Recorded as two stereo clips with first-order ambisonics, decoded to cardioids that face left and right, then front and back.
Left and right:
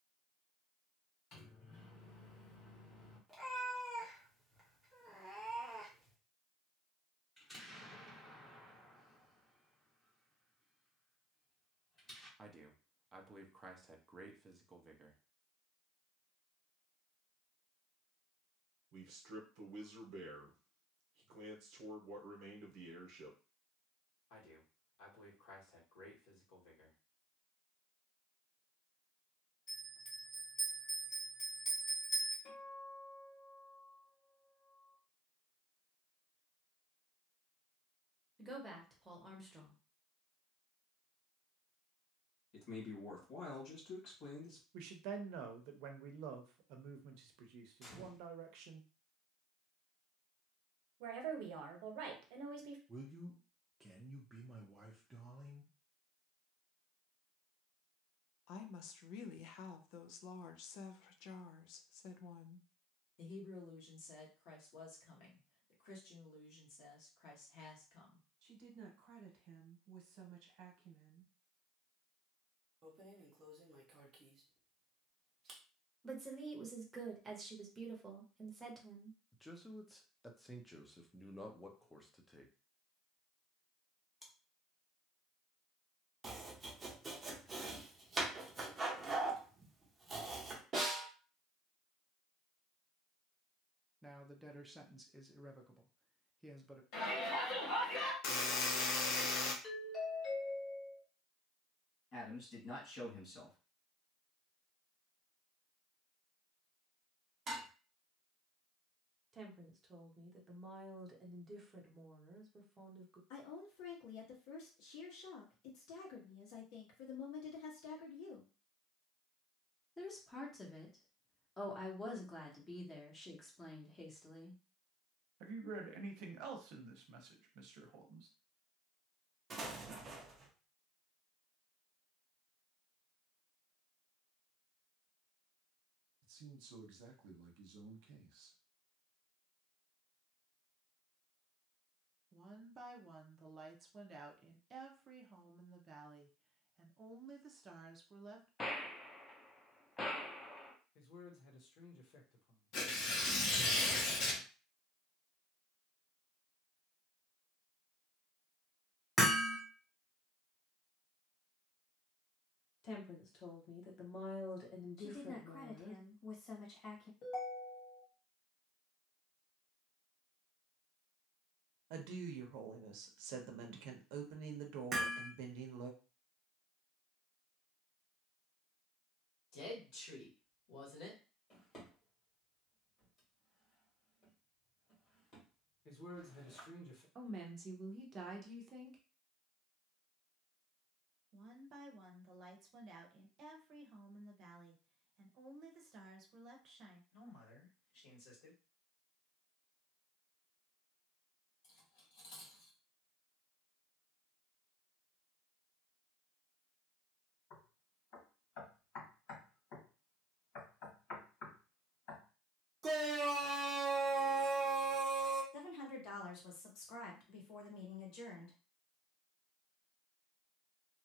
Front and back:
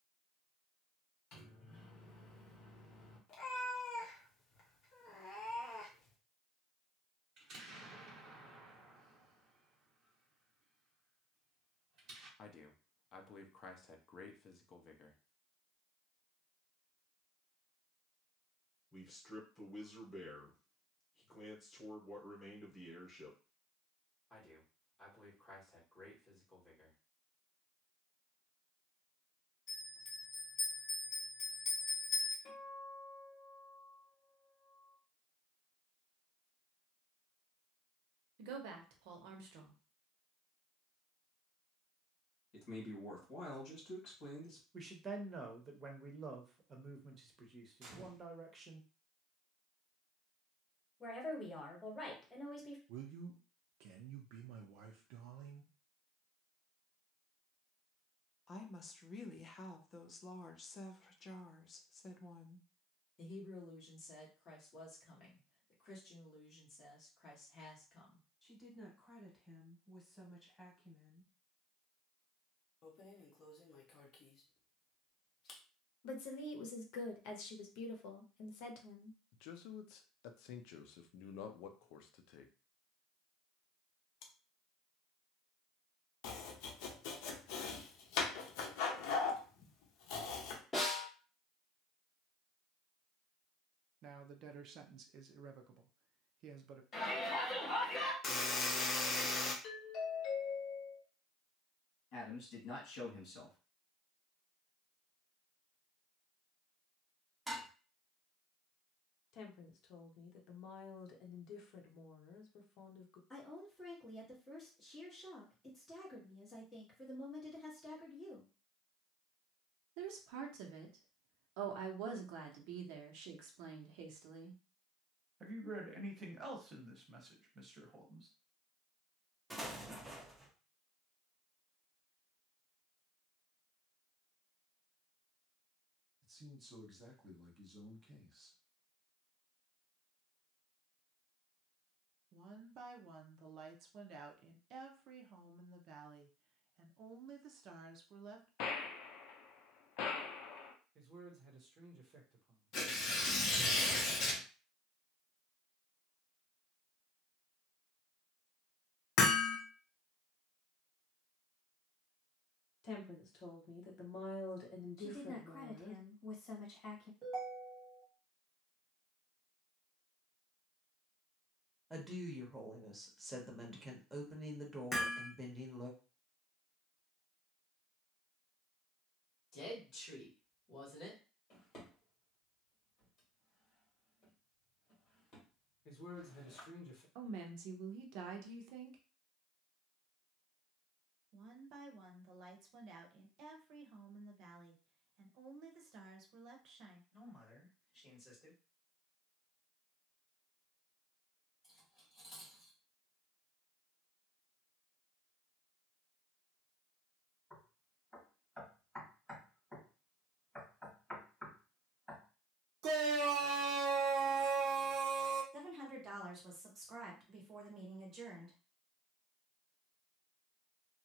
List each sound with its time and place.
1.3 s a microwave: 40° left, 1.5 m
3.3 s a cat meowing: 10° right, 0.9 m
7.4 s an explosion: 160° left, 1.4 m
12.4 s a man speaking: 25° right, 0.6 m
18.9 s a man speaking: 75° right, 0.9 m
24.3 s a man speaking: 80° left, 1.6 m
29.7 s a bell: 40° left, 2 m
32.5 s a guitar: 40° left, 1.6 m
38.4 s a woman speaking: 170° right, 0.9 m
42.5 s a man speaking: 45° left, 1.8 m
44.7 s a man speaking: 110° right, 0.7 m
47.8 s a gunshot: 160° left, 1.1 m
51.0 s a woman speaking: 75° right, 0.9 m
52.9 s a man speaking: 170° right, 0.5 m
58.5 s a woman speaking: 65° left, 0.5 m
63.2 s a woman speaking: 60° left, 1.4 m
68.4 s a woman speaking: 80° right, 1.1 m
72.8 s keys jangling: 40° right, 0.7 m
76.0 s a woman speaking: 10° right, 0.7 m
79.3 s a man speaking: 5° left, 0.5 m
84.2 s chewing: 5° left, 0.6 m
86.2 s chopping: 15° right, 0.6 m
90.7 s a snare drum: 55° right, 1.2 m
94.0 s a man speaking: 175° right, 0.5 m
96.9 s a shout: 65° left, 1.7 m
98.2 s a buzzer: 65° left, 0.8 m
99.6 s a doorbell: 25° left, 1.2 m
102.1 s a man speaking: 35° left, 2.0 m
107.5 s dishes clattering: 95° right, 0.8 m
109.3 s a woman speaking: 20° right, 0.7 m
113.3 s a woman speaking: 75° left, 1.4 m
120.0 s a woman speaking: 165° left, 0.8 m
125.4 s a man speaking: 110° right, 0.8 m
129.5 s an explosion: 105° right, 0.7 m
136.2 s a man speaking: 105° right, 0.8 m
142.3 s a woman speaking: 150° right, 0.6 m
148.6 s a gunshot: 15° left, 0.6 m
150.9 s a man speaking: 125° left, 1.0 m
152.7 s tearing paper: 50° left, 1.0 m
159.2 s hammering: 5° left, 0.7 m
162.8 s a woman speaking: 40° left, 1.1 m
165.0 s a woman speaking: 40° left, 1.8 m
167.2 s a ringtone: 120° left, 1.4 m
171.9 s a woman speaking: 95° right, 0.7 m
174.9 s hammering: 55° right, 0.7 m
179.5 s a woman speaking: 60° left, 1.6 m
181.5 s a drawer: 40° left, 1.9 m
185.8 s a man speaking: 45° left, 1.5 m
187.2 s a woman speaking: 155° right, 0.6 m
191.3 s a woman speaking: 140° right, 0.7 m
197.1 s a man speaking: 85° left, 1.8 m
201.6 s cutlery clinking: 85° left, 2 m
207.5 s knocking: 85° left, 2 m
212.8 s a shout: 160° right, 0.7 m
215.5 s a woman speaking: 115° left, 1.2 m